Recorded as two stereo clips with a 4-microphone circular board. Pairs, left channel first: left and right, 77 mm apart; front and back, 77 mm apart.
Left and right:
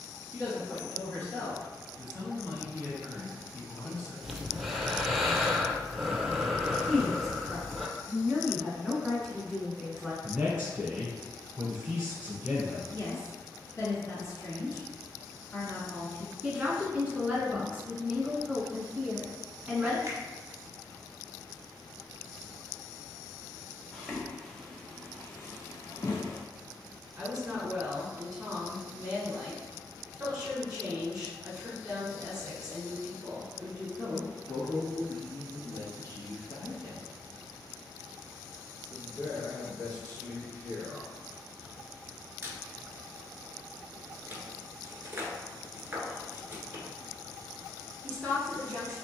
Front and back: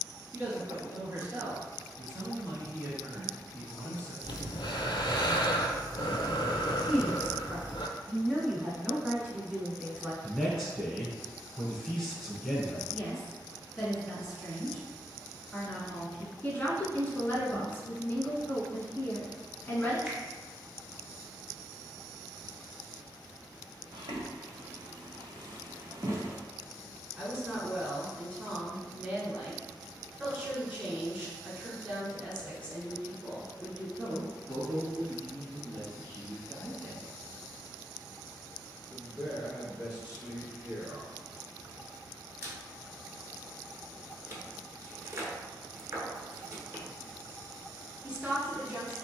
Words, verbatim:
He doesn't quite know herself. His own mighty occurrence, he wants Jesus Christ, you know you have no right to be doing things like that. Next day, when feasts again have... Yes, then is that strange? Are not all people... He dropped it into a letterbox with mingled hope and fear, and read it. I was not well, and Tom, man-like, felt sure to change. A trip down to Essex and new people. Would you go? Bobo will even let you die then. There, I had best sleep here. He stopped at the junction.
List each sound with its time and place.
0.3 s a man speaking: 140° left, 2.0 m
2.0 s a man speaking: 140° left, 1.5 m
4.2 s breathing: straight ahead, 0.6 m
6.9 s a woman speaking: 160° left, 1.0 m
10.2 s a man speaking: 95° right, 1.1 m
12.9 s a woman speaking: 95° left, 1.9 m
16.4 s a woman speaking: 35° right, 1.2 m
20.1 s a finger snap: 120° right, 1.2 m
23.9 s footsteps: straight behind, 1.6 m; by 26.4 s 120° left, 1.2 m
27.2 s a woman speaking: 155° right, 1.4 m
34.0 s a man speaking: 90° left, 1.4 m
38.9 s a man speaking: 135° left, 1.8 m
42.4 s a squeak: 145° right, 1.0 m
48.0 s a woman speaking: 130° left, 1.7 m